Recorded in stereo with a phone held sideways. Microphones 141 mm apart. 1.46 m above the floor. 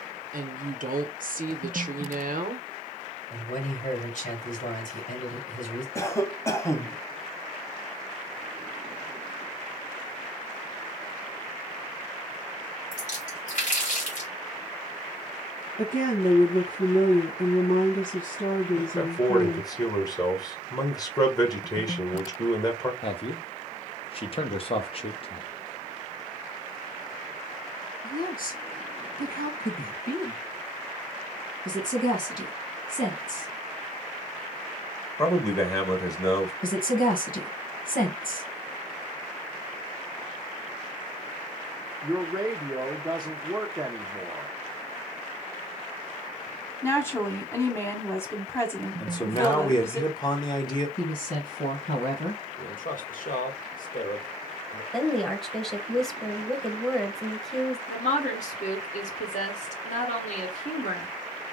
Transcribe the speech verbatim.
And you don't see the tree now. And when he heard her chant these lines, he ended his reason. Again, they would look familiar and remind us of stargazing. We got forward and concealed ourselves among the scrub vegetation which grew in that park. Have you? She turned her soft cheek to me. Yes, but how could that be? Was it sagacity? Sense? Probably the hamlet has no... Was it sagacity? Sense? Your radio doesn't work anymore. Naturally, any man who has been president... And so now we have hit upon the idea... He was sent for, however... We entrust the Shah, Scarab. Then the Archbishop whispered wicked words and accused... The modern spook is possessed not only of humor,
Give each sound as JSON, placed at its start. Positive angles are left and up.
{"t": 0.3, "sound": "a woman speaking", "side_deg": -75, "distance_m": 0.9}
{"t": 3.3, "sound": "a man speaking", "side_deg": 60, "distance_m": 2.5}
{"t": 6.0, "sound": "a cough", "side_deg": 20, "distance_m": 0.9}
{"t": 12.9, "sound": "a splash", "side_deg": 60, "distance_m": 1.8}
{"t": 15.8, "sound": "a woman speaking", "side_deg": 80, "distance_m": 1.2}
{"t": 18.8, "sound": "a man speaking", "side_deg": 25, "distance_m": 1.3}
{"t": 23.0, "sound": "a man speaking", "side_deg": 40, "distance_m": 0.9}
{"t": 28.0, "sound": "a woman speaking", "side_deg": 80, "distance_m": 1.6}
{"t": 31.6, "sound": "a woman speaking", "side_deg": 30, "distance_m": 2.0}
{"t": 35.2, "sound": "a man speaking", "side_deg": 25, "distance_m": 1.4}
{"t": 36.6, "sound": "a woman speaking", "side_deg": 85, "distance_m": 1.5}
{"t": 42.0, "sound": "a man speaking", "side_deg": -15, "distance_m": 0.6}
{"t": 46.8, "sound": "a woman speaking", "side_deg": 10, "distance_m": 1.0}
{"t": 49.0, "sound": "a man speaking", "side_deg": 30, "distance_m": 1.1}
{"t": 51.0, "sound": "a woman speaking", "side_deg": 90, "distance_m": 1.5}
{"t": 52.6, "sound": "a man speaking", "side_deg": 70, "distance_m": 1.5}
{"t": 54.9, "sound": "a woman speaking", "side_deg": 0, "distance_m": 1.0}
{"t": 57.9, "sound": "a woman speaking", "side_deg": 60, "distance_m": 1.7}